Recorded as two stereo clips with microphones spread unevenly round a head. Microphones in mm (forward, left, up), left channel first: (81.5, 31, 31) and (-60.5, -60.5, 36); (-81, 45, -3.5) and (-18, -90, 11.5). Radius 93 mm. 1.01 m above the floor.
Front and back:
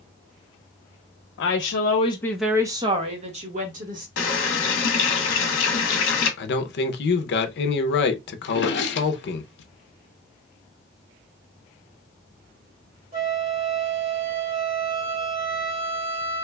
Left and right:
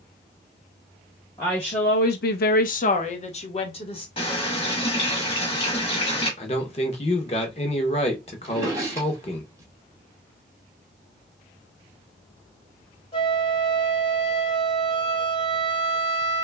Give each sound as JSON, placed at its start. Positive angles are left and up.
{"t": 1.4, "sound": "a woman speaking", "azimuth_deg": 45, "distance_m": 0.7}
{"t": 4.2, "sound": "a running tap", "azimuth_deg": 50, "distance_m": 0.8}
{"t": 6.4, "sound": "a man speaking", "azimuth_deg": 55, "distance_m": 0.6}
{"t": 8.4, "sound": "a drawer", "azimuth_deg": 10, "distance_m": 0.5}
{"t": 13.1, "sound": "a flute", "azimuth_deg": 175, "distance_m": 1.9}